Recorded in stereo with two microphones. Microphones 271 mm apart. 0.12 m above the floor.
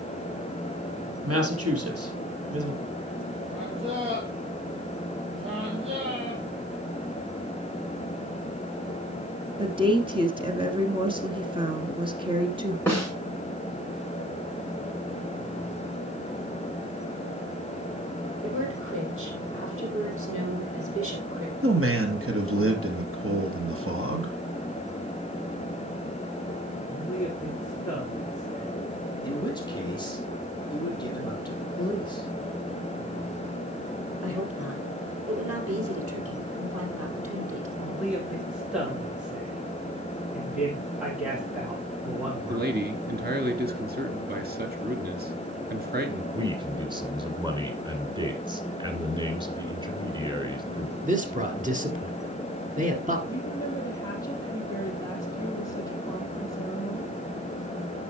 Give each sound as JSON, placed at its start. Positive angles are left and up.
{"t": 1.2, "sound": "a woman speaking", "side_deg": -60, "distance_m": 3.0}
{"t": 3.5, "sound": "a man speaking", "side_deg": -20, "distance_m": 3.0}
{"t": 9.6, "sound": "a woman speaking", "side_deg": -20, "distance_m": 1.1}
{"t": 12.9, "sound": "a snare drum", "side_deg": 5, "distance_m": 5.0}
{"t": 18.4, "sound": "a woman speaking", "side_deg": -50, "distance_m": 5.0}
{"t": 21.6, "sound": "a man speaking", "side_deg": -55, "distance_m": 2.0}
{"t": 26.9, "sound": "a man speaking", "side_deg": 10, "distance_m": 4.0}
{"t": 29.2, "sound": "a man speaking", "side_deg": 15, "distance_m": 3.0}
{"t": 34.2, "sound": "a woman speaking", "side_deg": -60, "distance_m": 3.5}
{"t": 37.8, "sound": "a man speaking", "side_deg": -5, "distance_m": 4.0}
{"t": 42.5, "sound": "a man speaking", "side_deg": -35, "distance_m": 1.5}
{"t": 46.3, "sound": "a man speaking", "side_deg": -15, "distance_m": 1.6}
{"t": 51.0, "sound": "a man speaking", "side_deg": -30, "distance_m": 1.7}
{"t": 53.3, "sound": "a woman speaking", "side_deg": 10, "distance_m": 3.5}